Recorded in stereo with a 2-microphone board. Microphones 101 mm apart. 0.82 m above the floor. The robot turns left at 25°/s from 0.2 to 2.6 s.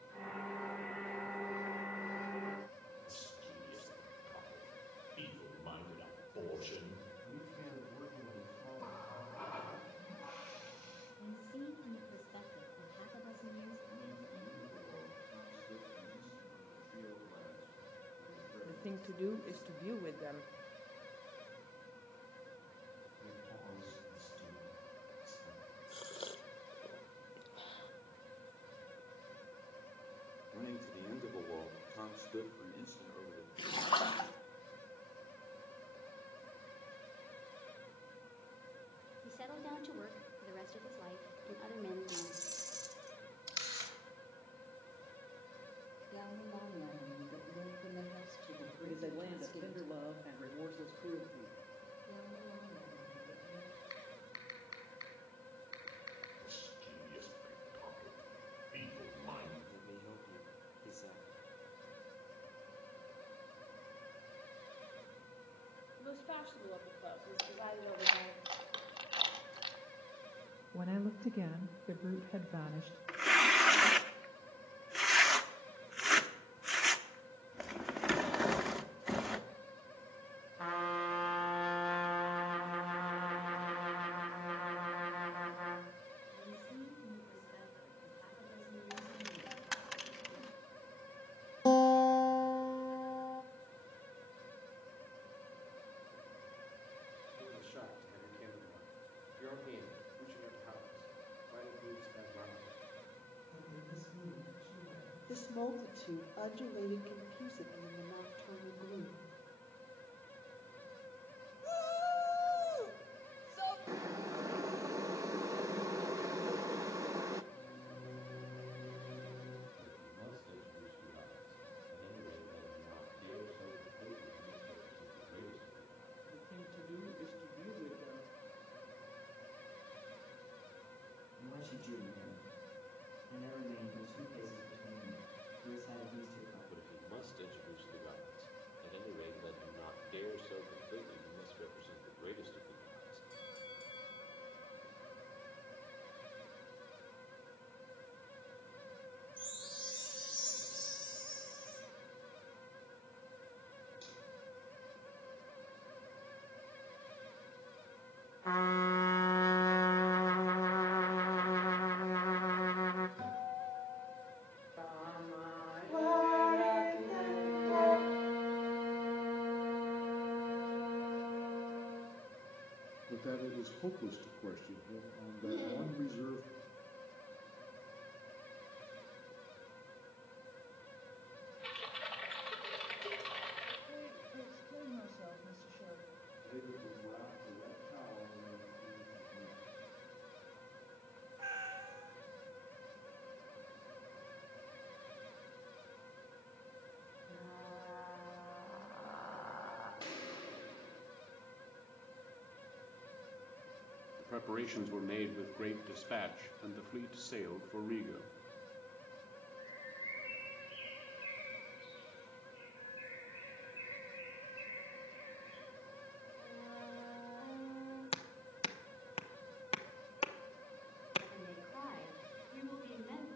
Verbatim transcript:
Mischievous couple, evil-minded abortion. We can't work with a small. And seen from the perspective of half a dozen years the thing to do is to deal with them. Running to the end of a wall, Tom stood for an instant over the... He settled down to work for the rest of his life in other men's homes. It is a land of tender love and remorseless cruelty. Mischievous republic, evil mind. Let me help you, he said. The most fashionable of the clubs was divided over by... When I looked again, the brute had vanished. Shocked to have your candle go out. Your own hand, reaching out to help us. Why did it move spasmodically? In this room, she went. This multitude undulated confusedly in the nocturnal gloom. We must introduce you others. At any rate, let me not dare so completely misrepresent the greatest of your powers. The thing to do is to deal with them. And when she drew near, and there remained but two paces between them, for a sight of these two couples. But if he must introduce the gods, at any rate, let him not dare so completely to misrepresent the greatest of the gods. But that it is hopeless to question him on that one reserved Explain yourself, Mister Sherwood. David was wrapped a wet towel around Felix's neck. The preparations were made with great dispatch, and the fleet sailed for Riga. And they cried, "We will be met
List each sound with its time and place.
3.1 s a man speaking: 75° left (ahead or behind), 3.5 m
7.2 s a man speaking: 30° left (ahead or behind), 5.5 m
8.8 s a running tap: 20° left (ahead or behind), 4 m
11.2 s a woman speaking: 55° left (ahead or behind), 1.3 m
13.9 s a man speaking: 60° left (ahead or behind), 9 m
18.6 s a woman speaking: 15° right (ahead or behind), 0.6 m
23.2 s a man speaking: 85° left, 5.5 m
25.9 s a gasp: 60° left (ahead or behind), 0.8 m
30.5 s a man speaking: 25° left (ahead or behind), 1.9 m
33.6 s a splash: 50° left (ahead or behind), 0.7 m
39.2 s a woman speaking: 10° right (ahead or behind), 1.2 m
42.1 s keys jangling: 35° right (ahead or behind), 0.7 m
43.5 s a camera shutter: 35° right (ahead or behind), 2 m
46.1 s a woman speaking: 45° left (ahead or behind), 2 m
48.8 s a man speaking: 20° right (ahead or behind), 1.2 m
52.1 s a woman speaking: 55° left (ahead or behind), 3.5 m
53.9 s typing on a keyboard: 35° right (ahead or behind), 3.5 m
56.4 s a man speaking: 20° right (ahead or behind), 3.5 m
59.7 s a man speaking: 75° left (ahead or behind), 1.5 m
66.0 s a woman speaking: 70° left (ahead or behind), 1.8 m
67.4 s chewing: 50° right (ahead or behind), 0.9 m
70.7 s a woman speaking: 25° right (ahead or behind), 0.7 m
73.1 s tearing paper: centre (ahead or behind), 0.8 m
80.6 s a trumpet: 5° left (ahead or behind), 1.8 m
86.3 s a woman speaking: 35° left (ahead or behind), 6 m
88.9 s a dropped coin: centre (ahead or behind), 0.8 m
91.7 s a guitar: 40° left (ahead or behind), 1.1 m
97.4 s a man speaking: 10° right (ahead or behind), 3 m
103.5 s a woman speaking: 80° left, 5.5 m
105.3 s a woman speaking: 65° left (ahead or behind), 1.7 m
111.6 s a shout: 25° left (ahead or behind), 1.2 m
113.9 s boiling: 30° right (ahead or behind), 0.6 m
117.5 s a microwave: 55° left (ahead or behind), 1.0 m
119.8 s a man speaking: 40° right (ahead or behind), 1.9 m
126.3 s a woman speaking: centre (ahead or behind), 1.6 m
131.4 s a man speaking: 75° left (ahead or behind), 8 m
136.7 s a man speaking: 60° left (ahead or behind), 2 m
143.3 s a bell: 50° left (ahead or behind), 2.5 m
149.4 s a chime: 50° left (ahead or behind), 2.0 m
154.0 s a finger snap: 55° left (ahead or behind), 8.5 m
158.4 s a trumpet: 30° left (ahead or behind), 0.7 m
163.2 s a guitar: 30° right (ahead or behind), 4.5 m
164.8 s singing: 10° left (ahead or behind), 2 m
167.0 s a violin: 80° left, 10 m
173.1 s a man speaking: 35° left (ahead or behind), 1.2 m
175.4 s laughter: 30° right (ahead or behind), 3.5 m
181.6 s typing on a keyboard: 5° left (ahead or behind), 1.9 m
183.9 s a woman speaking: 5° right (ahead or behind), 1.4 m
186.4 s a man speaking: 85° left, 8 m
191.4 s a cat meowing: 35° right (ahead or behind), 2.5 m
197.3 s frying: 20° left (ahead or behind), 2.5 m
200.0 s an explosion: 45° left (ahead or behind), 2.5 m
204.2 s a man speaking: centre (ahead or behind), 1.1 m
209.6 s a bird: 60° left (ahead or behind), 6.5 m
216.4 s a flute: 70° left (ahead or behind), 2.5 m
218.1 s hammering: 70° left (ahead or behind), 0.8 m
221.3 s a woman speaking: 15° left (ahead or behind), 3.5 m